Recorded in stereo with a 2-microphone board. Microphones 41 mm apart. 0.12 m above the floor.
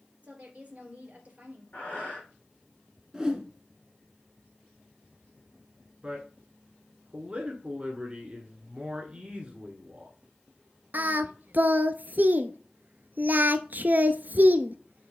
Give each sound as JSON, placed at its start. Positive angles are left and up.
{"t": 0.2, "sound": "a woman speaking", "side_deg": -35, "distance_m": 2.5}
{"t": 1.7, "sound": "breathing", "side_deg": 50, "distance_m": 4.0}
{"t": 3.1, "sound": "a whoosh", "side_deg": -20, "distance_m": 1.2}
{"t": 6.0, "sound": "a man speaking", "side_deg": -30, "distance_m": 1.5}
{"t": 10.9, "sound": "singing", "side_deg": -50, "distance_m": 0.5}